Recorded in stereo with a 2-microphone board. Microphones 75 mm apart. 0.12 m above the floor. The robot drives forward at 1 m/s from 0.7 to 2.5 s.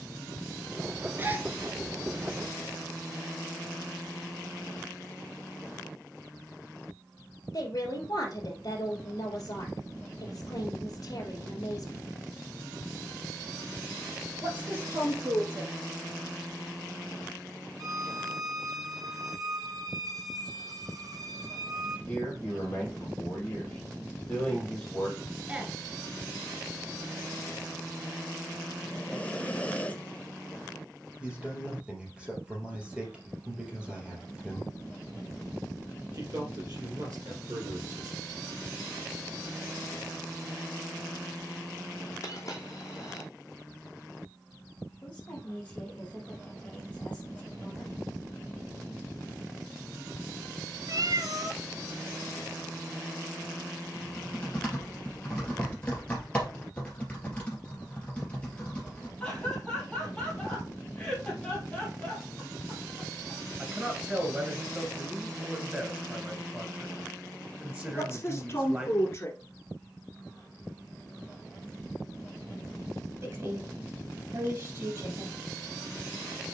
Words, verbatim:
They really wanted it, that old Noah's Ark, exclaimed Miss Terry in amazement. What's this tomfoolery? Here he remained for four years, doing his work at He's done nothing except for my sake, and because I asked him. She felt that she must have further assistance. Whose magnesia is it that contains essence of water? I cannot tell whether he felt relieved or embarrassed by my departure, considering What's the this tomfoolery? Dixie, go eat stew chicken.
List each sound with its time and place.
1.2 s a gasp: 25° right (ahead or behind), 1.3 m
7.5 s a woman speaking: 50° left (ahead or behind), 2.5 m
14.4 s a woman speaking: 30° right (ahead or behind), 2.5 m
17.8 s a violin: 55° right (ahead or behind), 1.2 m
22.1 s a man speaking: 15° left (ahead or behind), 3.5 m
25.5 s a woman speaking: 20° right (ahead or behind), 1.4 m
28.8 s breathing: 15° left (ahead or behind), 0.6 m
31.2 s a man speaking: 15° right (ahead or behind), 3.5 m
36.1 s a man speaking: 55° right (ahead or behind), 2.5 m
42.2 s a dropped coin: 45° left (ahead or behind), 2.5 m
45.0 s a woman speaking: 15° left (ahead or behind), 4 m
50.9 s a cat meowing: 55° right (ahead or behind), 0.5 m
54.0 s typing on a keyboard: 15° left (ahead or behind), 2.5 m
59.2 s laughter: 20° left (ahead or behind), 4 m
63.6 s a man speaking: 20° right (ahead or behind), 1.5 m
68.0 s a woman speaking: 35° left (ahead or behind), 1.4 m
73.2 s a woman speaking: 45° right (ahead or behind), 2.5 m